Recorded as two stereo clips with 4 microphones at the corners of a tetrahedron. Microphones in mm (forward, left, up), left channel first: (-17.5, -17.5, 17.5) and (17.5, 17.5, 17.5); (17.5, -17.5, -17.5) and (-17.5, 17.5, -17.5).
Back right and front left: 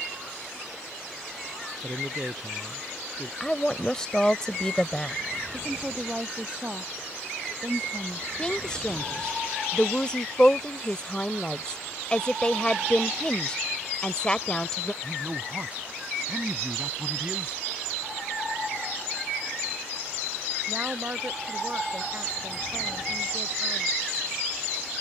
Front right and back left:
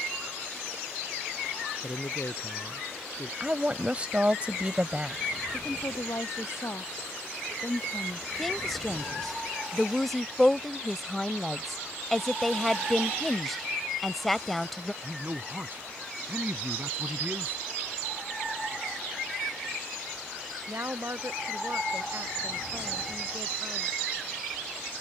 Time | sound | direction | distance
1.8 | a man speaking | 15° right | ?
3.4 | a woman speaking | 160° left | ?
5.5 | a woman speaking | 25° right | ?
8.4 | a woman speaking | 120° right | ?
15.0 | a man speaking | 95° left | ?
20.7 | a woman speaking | 100° left | ?